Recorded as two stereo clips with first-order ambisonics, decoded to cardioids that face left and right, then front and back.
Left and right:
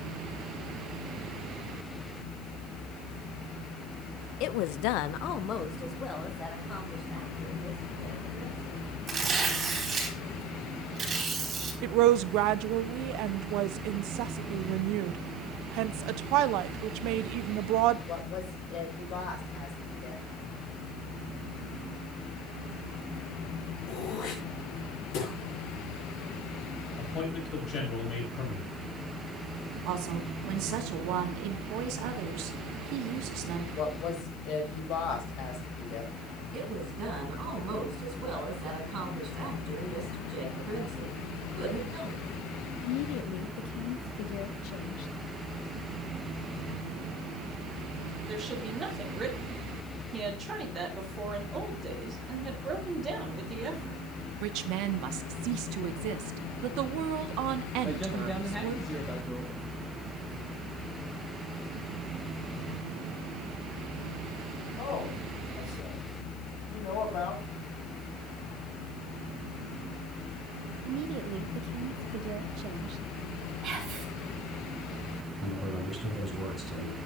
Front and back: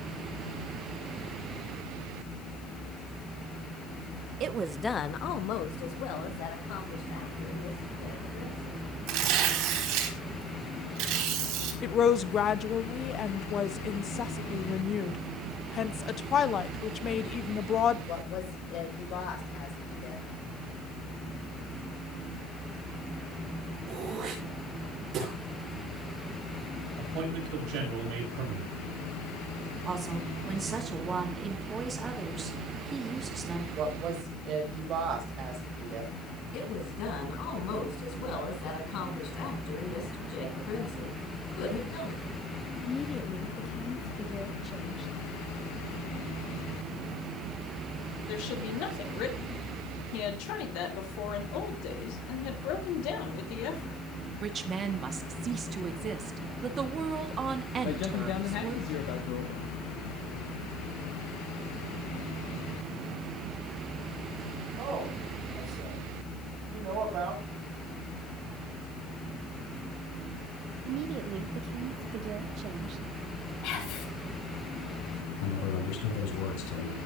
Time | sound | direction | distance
4.4 | a woman speaking | 130° left | 0.7 m
9.1 | tearing paper | 155° right | 4 m
11.8 | a woman speaking | 60° right | 0.8 m
18.1 | a woman speaking | 40° left | 5.5 m
23.9 | throat clearing | 125° left | 8.5 m
27.0 | a man speaking | 145° left | 7.5 m
29.9 | a woman speaking | 110° right | 2 m
33.8 | a woman speaking | 130° left | 7 m
36.5 | a woman speaking | 40° right | 9.5 m
42.8 | a woman speaking | 70° left | 1.8 m
48.3 | a woman speaking | 20° right | 3.5 m
54.4 | a woman speaking | 115° right | 1.7 m
57.8 | a man speaking | 10° right | 1.7 m
64.8 | a man speaking | 130° left | 7.5 m
70.8 | a woman speaking | 130° right | 1.1 m
73.6 | whispering | 30° right | 7 m
75.4 | a man speaking | straight ahead | 8.5 m